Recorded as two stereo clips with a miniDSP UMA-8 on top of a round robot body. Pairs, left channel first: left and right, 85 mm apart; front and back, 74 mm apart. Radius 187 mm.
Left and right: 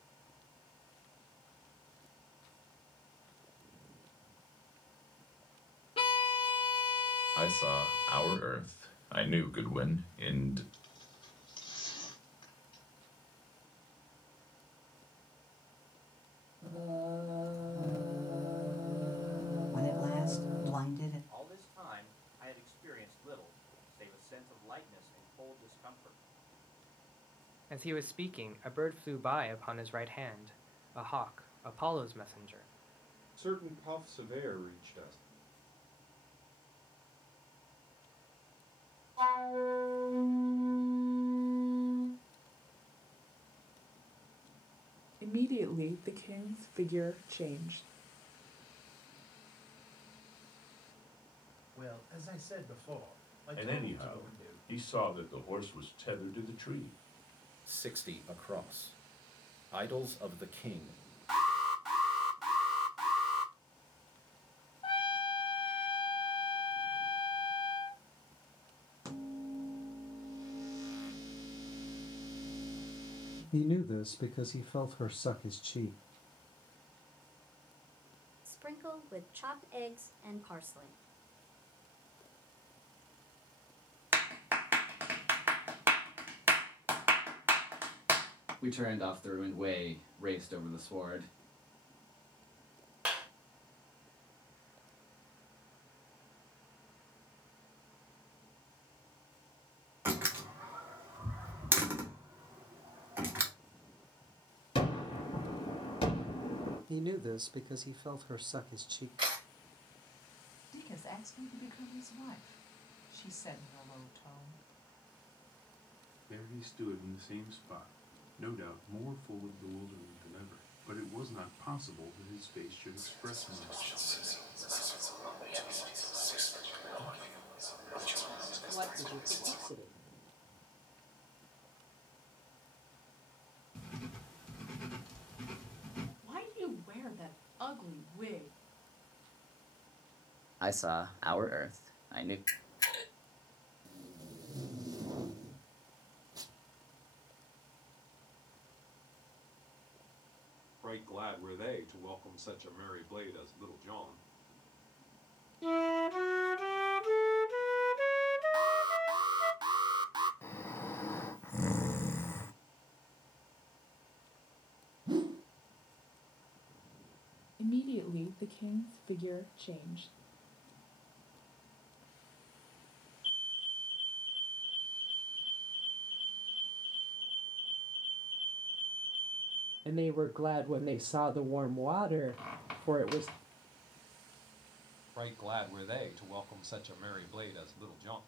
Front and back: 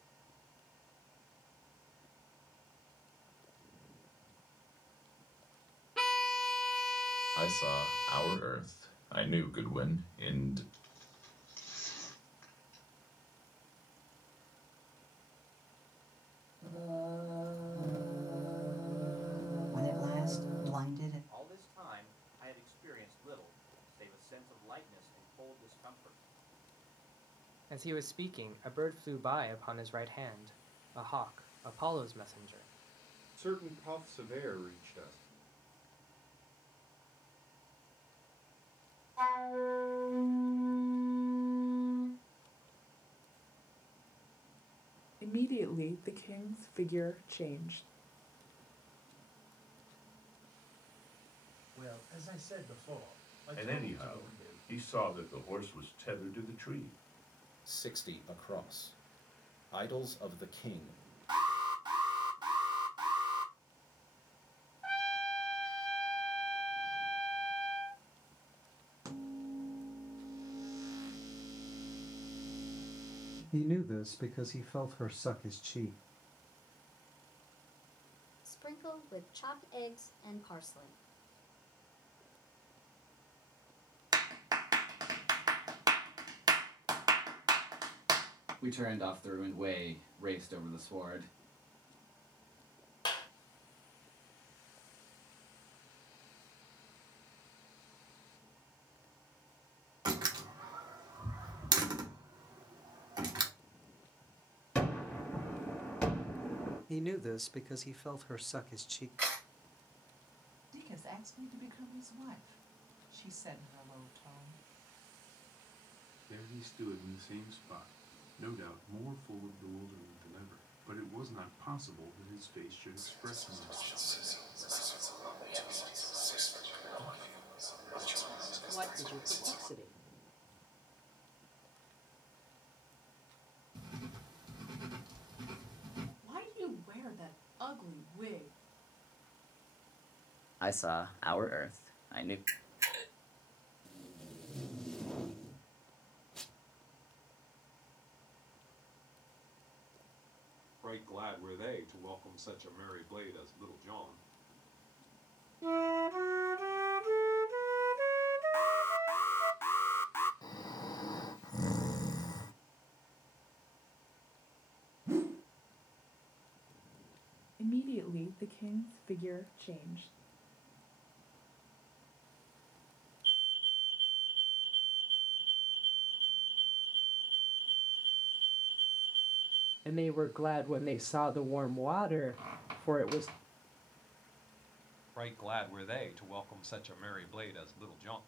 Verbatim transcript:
I saw our Earth. I knew Goodwin, and when at last blinded. All this time, I had experienced little, save a sense of lightness and cold discomfort. As he was speaking, a bird flew by upon his right hand, a hawk, Apollo's messenger. Certain puffs of air reached us. Immediately, the king's figure changed. Well, as I said before... I and anyhow, he saw that the horse was tethered to the tree. Sixty across. Idols of the king. He knew this because he felt her suck his cheek. Sprinkle with chopped eggs and parsley. We turned off the ruined way, raced over the sward. He knew this because he felt her suck his cheek. Dicus asked me to become his wife, she said in a low tone. There he stood in the same spot, no doubt more full of bewilderment than ever, but it was not possible that his face should express much. What did you perplexity? Ugly wig. I saw our Earth. I knew. Right glad were they to welcome such a merry blade as Little John. Immediately, the king's figure changed. And they were glad when they saw the warm water, for it was... Right glad were they to welcome such a merry blade as Little John.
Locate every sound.
6.0 s a violin: 85° left, 0.7 m
7.4 s a man speaking: 20° left, 1.4 m
10.7 s tearing paper: 65° left, 1.7 m
16.6 s singing: 145° right, 2.5 m
19.7 s a man speaking: 150° left, 1.8 m
21.3 s a man speaking: 150° right, 2.5 m
27.7 s a man speaking: 165° right, 0.8 m
33.4 s a man speaking: 130° right, 1.1 m
39.2 s a flute: 110° right, 1.3 m
45.2 s a woman speaking: 45° right, 0.9 m
51.8 s a man speaking: 155° right, 2.5 m
53.6 s a man speaking: 60° left, 1.7 m
57.7 s a man speaking: 25° right, 1.1 m
61.3 s an alarm: straight behind, 2.5 m
64.8 s a trumpet: 80° left, 0.7 m
69.0 s a microwave: 145° right, 2.5 m
73.5 s a man speaking: 80° left, 0.5 m
78.5 s a woman speaking: 25° right, 1.1 m
84.1 s a clap: 155° right, 1.6 m
88.6 s a man speaking: 170° right, 1.7 m
93.0 s a clap: 15° right, 1.2 m
100.0 s a door slam: 155° right, 1.7 m
104.8 s a gunshot: 80° left, 1.6 m
106.9 s a man speaking: 90° right, 0.8 m
109.2 s a camera shutter: 125° right, 0.9 m
110.7 s a woman speaking: 140° left, 1.5 m
116.3 s a man speaking: 165° right, 2.5 m
123.0 s whispering: 155° right, 2.5 m
128.7 s a man speaking: 105° right, 0.9 m
133.8 s writing: 170° left, 2.0 m
136.2 s a woman speaking: 165° right, 2 m
140.6 s a man speaking: 50° right, 0.7 m
142.5 s a camera shutter: 135° left, 1.0 m
143.8 s tape being pulled: 80° right, 0.8 m
150.8 s a man speaking: 150° right, 2.5 m
155.6 s a flute: straight behind, 0.7 m
158.5 s an alarm: 60° right, 0.5 m
160.4 s snoring: 25° left, 0.6 m
165.1 s a whoosh: 125° right, 0.7 m
167.6 s a woman speaking: 60° left, 0.9 m
173.2 s a fire alarm: 160° right, 2 m
179.8 s a woman speaking: 90° right, 0.5 m
182.3 s a squeak: 175° right, 3 m
185.2 s a man speaking: 75° right, 1.1 m